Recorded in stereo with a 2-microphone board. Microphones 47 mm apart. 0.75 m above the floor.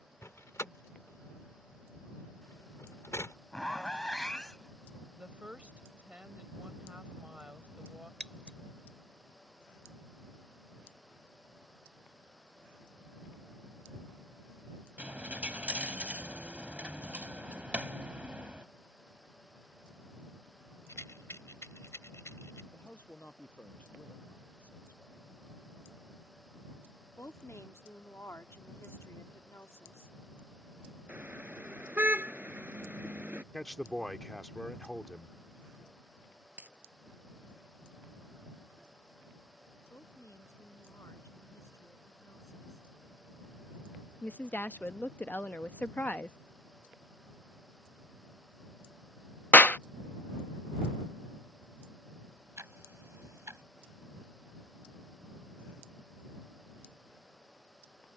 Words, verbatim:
The first ten and one half miles, the walk. The house will not be furnished, will it? Both names loom large in the history of hypnosis. Catch the boy, Casper, and hold him. Both names loom large in the history of hypnosis. Missus Dashwood looked at Eleanor with surprise.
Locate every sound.
0.2 s a door slam: 75° left (ahead or behind)
3.5 s a zipper: 20° left (ahead or behind)
5.2 s a woman speaking: 25° right (ahead or behind)
8.2 s scissors: 20° left (ahead or behind)
15.0 s a dropped coin: 30° right (ahead or behind)
20.9 s a rattle: 75° left (ahead or behind)
22.7 s a man speaking: 40° left (ahead or behind)
27.2 s a woman speaking: 60° left (ahead or behind)
31.1 s a car horn: 35° right (ahead or behind)
33.5 s a man speaking: 15° left (ahead or behind)
36.6 s a dropped coin: 35° right (ahead or behind)
39.9 s a woman speaking: 70° left (ahead or behind)
44.2 s a woman speaking: 30° left (ahead or behind)
49.5 s a clap: 35° left (ahead or behind)
52.6 s ticking: 65° right (ahead or behind)